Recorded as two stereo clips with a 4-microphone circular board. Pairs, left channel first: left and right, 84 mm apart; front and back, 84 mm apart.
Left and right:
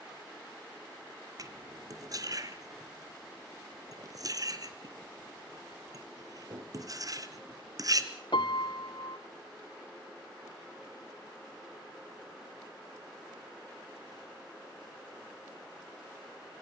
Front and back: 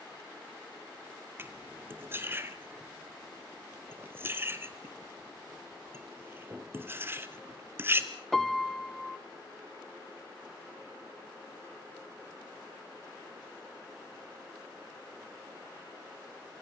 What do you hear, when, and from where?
1.4 s cutlery clinking: 120° right, 1.6 m
8.3 s a piano: 85° left, 0.7 m